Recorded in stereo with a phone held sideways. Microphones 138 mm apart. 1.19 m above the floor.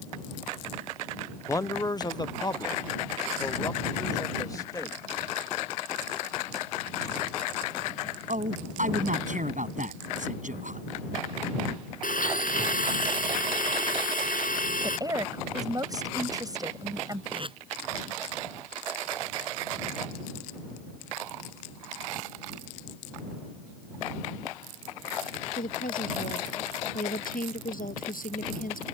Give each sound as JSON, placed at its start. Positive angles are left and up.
{"t": 1.5, "sound": "a man speaking", "side_deg": 20}
{"t": 8.3, "sound": "a man speaking", "side_deg": -65}
{"t": 12.0, "sound": "a blender", "side_deg": 80}
{"t": 14.8, "sound": "a woman speaking", "side_deg": -25}
{"t": 17.3, "sound": "tape being pulled", "side_deg": -40}
{"t": 25.5, "sound": "a woman speaking", "side_deg": 80}